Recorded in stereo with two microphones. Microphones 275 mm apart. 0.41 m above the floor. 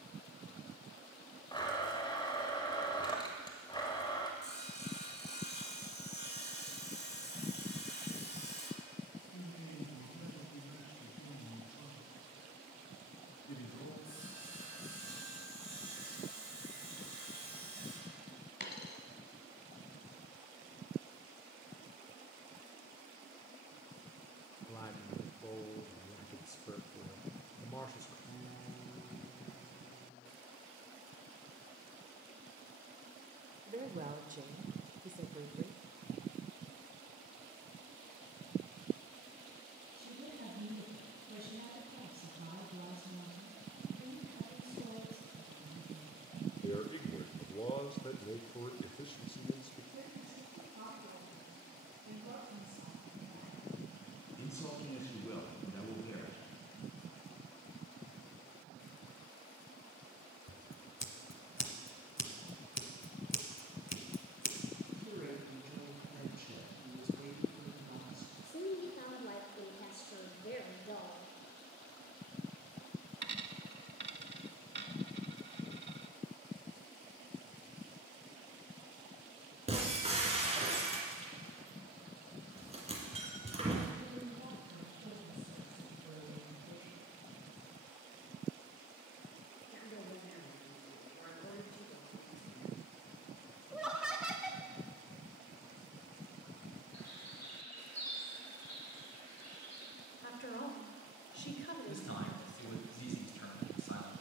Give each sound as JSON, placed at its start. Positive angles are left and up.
{"t": 1.5, "sound": "a blender", "side_deg": 15, "distance_m": 1.6}
{"t": 4.4, "sound": "sawing", "side_deg": 40, "distance_m": 1.3}
{"t": 9.3, "sound": "a man speaking", "side_deg": 70, "distance_m": 3.5}
{"t": 14.0, "sound": "sawing", "side_deg": -75, "distance_m": 6.0}
{"t": 18.6, "sound": "a dropped coin", "side_deg": 40, "distance_m": 1.2}
{"t": 24.7, "sound": "a man speaking", "side_deg": 10, "distance_m": 0.8}
{"t": 28.3, "sound": "a guitar", "side_deg": 20, "distance_m": 4.5}
{"t": 33.7, "sound": "a woman speaking", "side_deg": -30, "distance_m": 0.9}
{"t": 40.0, "sound": "a woman speaking", "side_deg": -35, "distance_m": 3.5}
{"t": 46.6, "sound": "a man speaking", "side_deg": 20, "distance_m": 0.8}
{"t": 49.9, "sound": "a woman speaking", "side_deg": -75, "distance_m": 6.5}
{"t": 54.4, "sound": "a man speaking", "side_deg": 10, "distance_m": 3.5}
{"t": 60.5, "sound": "scissors", "side_deg": 70, "distance_m": 1.1}
{"t": 64.8, "sound": "a woman speaking", "side_deg": -35, "distance_m": 3.0}
{"t": 68.4, "sound": "a woman speaking", "side_deg": 35, "distance_m": 1.0}
{"t": 73.2, "sound": "a dropped coin", "side_deg": -40, "distance_m": 0.6}
{"t": 79.7, "sound": "breaking glass", "side_deg": -20, "distance_m": 2.5}
{"t": 84.0, "sound": "a woman speaking", "side_deg": -55, "distance_m": 5.0}
{"t": 89.7, "sound": "a woman speaking", "side_deg": 45, "distance_m": 5.5}
{"t": 93.7, "sound": "laughter", "side_deg": -5, "distance_m": 1.0}
{"t": 96.9, "sound": "a bird", "side_deg": 80, "distance_m": 4.0}
{"t": 100.2, "sound": "a woman speaking", "side_deg": 40, "distance_m": 1.3}
{"t": 101.9, "sound": "a man speaking", "side_deg": 60, "distance_m": 2.5}